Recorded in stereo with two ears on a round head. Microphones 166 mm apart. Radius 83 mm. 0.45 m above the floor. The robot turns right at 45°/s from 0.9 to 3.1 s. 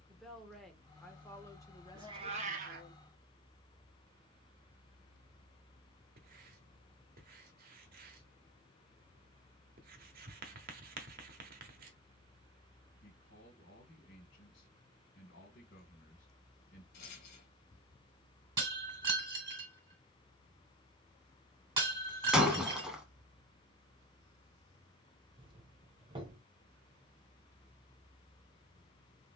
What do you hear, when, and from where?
0.1 s a woman speaking: straight ahead, 1.1 m; by 3.0 s 95° left, 1.1 m
1.9 s a cat meowing: 160° right, 1.1 m; by 2.9 s 120° right, 1.1 m
6.2 s writing: 50° right (ahead or behind), 1.1 m
13.0 s a man speaking: 60° left (ahead or behind), 1.9 m
16.9 s a rattle: 60° left (ahead or behind), 2.0 m
18.6 s breaking glass: 20° right (ahead or behind), 2.5 m
22.3 s breaking glass: 5° right (ahead or behind), 1.2 m
25.4 s a doorbell: 25° right (ahead or behind), 1.4 m